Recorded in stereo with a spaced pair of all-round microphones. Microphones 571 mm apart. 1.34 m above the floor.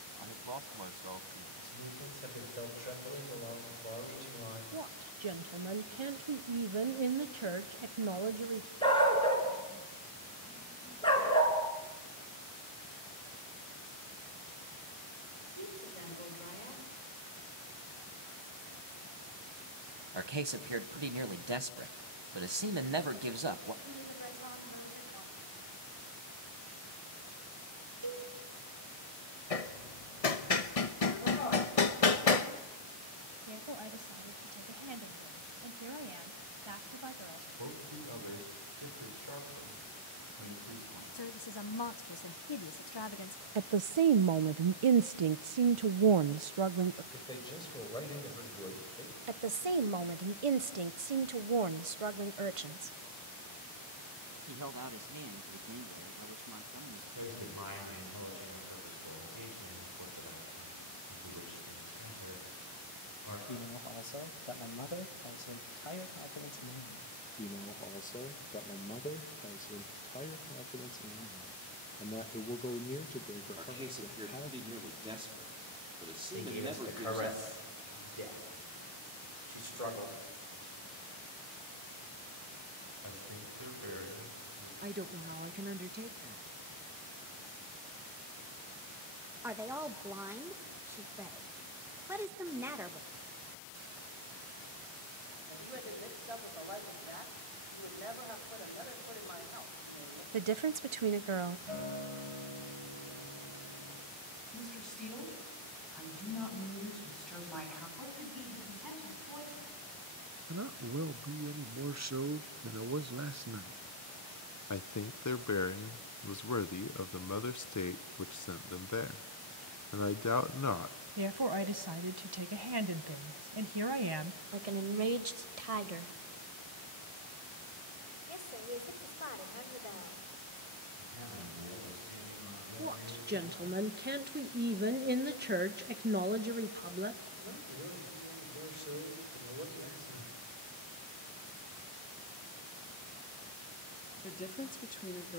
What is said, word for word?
I have lost myself. Have been felt trembling along the far-reaching line. What, gentlemen, can't we even in the church acknowledge a respect? Our case appeared pretty nearly desperate, but a seaman never gives up. What? Therefore, I decided to take a hand in it, and here I am, backed by girls. Both the others differed sharply from the police one. Sir, this is a monstrous and hideous extravagance. At the same moment, an instinct seemed to warn the struggling. If they just go right into her wood. At the same moment, an instinct seemed to warn the struggling urchins. He held out his hand to the gangway by which my son was placed. Admiring and intelligent and purposeful, patient and forthright, feeling also that my mother has entire confidence in me. Feeling also that my mother has entire confidence in me, and that it will go near to bring her heart. Our case appeared to be nearly desperate, but it seemed to never gives up. Death. She struggled. I think too very. I don't know how I can undertake that. Are they all blind? She said. What is the matter with them? If you had mixed up with a life like that, you would never have put another foot in my house. The difference between a girl. Mister Steele, I do not mean to disturb my house. What could be the intention for it? Cannot well be any more so than I was last night. I think their bearing was worthy of the mother state which sent them there, and I doubt not. Therefore I decided to take a hand in things, and here I am. Like an enraged tiger. Yes, sir, we have hit the spot and rung the bell. What, gentlemen, can't we even in the church acknowledge a republic? The difference between a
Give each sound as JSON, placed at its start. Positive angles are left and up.
{"t": 0.2, "sound": "a man speaking", "side_deg": -45, "distance_m": 1.2}
{"t": 1.6, "sound": "a man speaking", "side_deg": -70, "distance_m": 6.5}
{"t": 4.7, "sound": "a woman speaking", "side_deg": -55, "distance_m": 0.8}
{"t": 8.8, "sound": "a dog barking", "side_deg": 10, "distance_m": 4.0}
{"t": 15.6, "sound": "a woman speaking", "side_deg": -85, "distance_m": 5.5}
{"t": 20.1, "sound": "a man speaking", "side_deg": -45, "distance_m": 1.3}
{"t": 23.8, "sound": "a woman speaking", "side_deg": -40, "distance_m": 4.0}
{"t": 28.0, "sound": "a cowbell", "side_deg": -45, "distance_m": 3.5}
{"t": 29.5, "sound": "hammering", "side_deg": 80, "distance_m": 1.2}
{"t": 33.5, "sound": "a woman speaking", "side_deg": -50, "distance_m": 1.9}
{"t": 37.6, "sound": "a man speaking", "side_deg": -55, "distance_m": 4.5}
{"t": 41.1, "sound": "a woman speaking", "side_deg": 45, "distance_m": 1.0}
{"t": 43.5, "sound": "a woman speaking", "side_deg": -60, "distance_m": 0.5}
{"t": 47.1, "sound": "a man speaking", "side_deg": 10, "distance_m": 5.5}
{"t": 49.3, "sound": "a woman speaking", "side_deg": -65, "distance_m": 0.9}
{"t": 54.5, "sound": "a man speaking", "side_deg": -35, "distance_m": 1.1}
{"t": 57.1, "sound": "a man speaking", "side_deg": -35, "distance_m": 5.0}
{"t": 63.5, "sound": "a man speaking", "side_deg": 60, "distance_m": 1.7}
{"t": 67.4, "sound": "a man speaking", "side_deg": 15, "distance_m": 1.7}
{"t": 73.5, "sound": "a man speaking", "side_deg": -10, "distance_m": 3.5}
{"t": 76.3, "sound": "a man speaking", "side_deg": -80, "distance_m": 5.5}
{"t": 83.0, "sound": "a man speaking", "side_deg": -40, "distance_m": 5.5}
{"t": 84.8, "sound": "a woman speaking", "side_deg": -15, "distance_m": 0.9}
{"t": 89.4, "sound": "a woman speaking", "side_deg": -5, "distance_m": 1.8}
{"t": 95.5, "sound": "a man speaking", "side_deg": -80, "distance_m": 4.0}
{"t": 100.3, "sound": "a woman speaking", "side_deg": -60, "distance_m": 0.6}
{"t": 101.7, "sound": "a guitar", "side_deg": -60, "distance_m": 10.0}
{"t": 104.5, "sound": "a woman speaking", "side_deg": 0, "distance_m": 9.0}
{"t": 108.0, "sound": "a woman speaking", "side_deg": -35, "distance_m": 8.5}
{"t": 110.5, "sound": "a man speaking", "side_deg": -30, "distance_m": 0.8}
{"t": 114.7, "sound": "a man speaking", "side_deg": 30, "distance_m": 0.7}
{"t": 121.2, "sound": "a woman speaking", "side_deg": -40, "distance_m": 1.2}
{"t": 124.5, "sound": "a woman speaking", "side_deg": -85, "distance_m": 1.5}
{"t": 128.3, "sound": "a woman speaking", "side_deg": 85, "distance_m": 3.5}
{"t": 131.0, "sound": "a man speaking", "side_deg": -80, "distance_m": 9.5}
{"t": 132.8, "sound": "a woman speaking", "side_deg": -15, "distance_m": 1.4}
{"t": 137.4, "sound": "a man speaking", "side_deg": 75, "distance_m": 4.5}
{"t": 144.2, "sound": "a woman speaking", "side_deg": 15, "distance_m": 2.0}